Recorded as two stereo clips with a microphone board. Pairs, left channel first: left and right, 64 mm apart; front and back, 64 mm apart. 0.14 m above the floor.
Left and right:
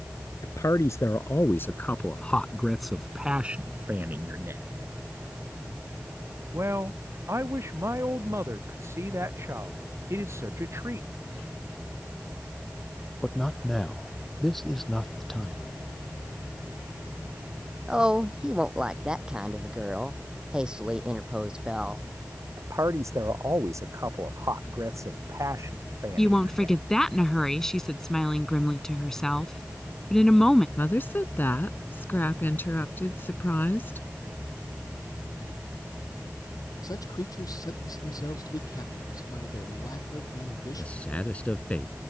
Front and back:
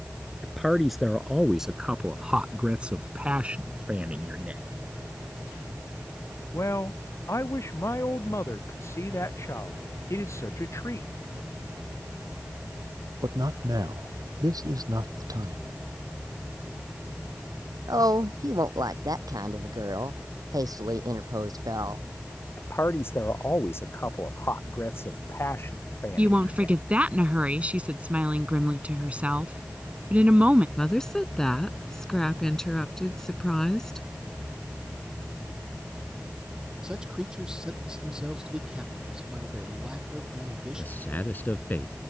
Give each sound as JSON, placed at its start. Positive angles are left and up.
{"t": 0.4, "sound": "a man speaking", "azimuth_deg": 90}
{"t": 6.5, "sound": "a man speaking", "azimuth_deg": -45}
{"t": 13.2, "sound": "a man speaking", "azimuth_deg": 175}
{"t": 17.9, "sound": "a woman speaking", "azimuth_deg": -165}
{"t": 22.6, "sound": "a man speaking", "azimuth_deg": -50}
{"t": 26.2, "sound": "a woman speaking", "azimuth_deg": 165}
{"t": 30.8, "sound": "a woman speaking", "azimuth_deg": 75}
{"t": 36.8, "sound": "a man speaking", "azimuth_deg": 100}
{"t": 40.8, "sound": "a man speaking", "azimuth_deg": 35}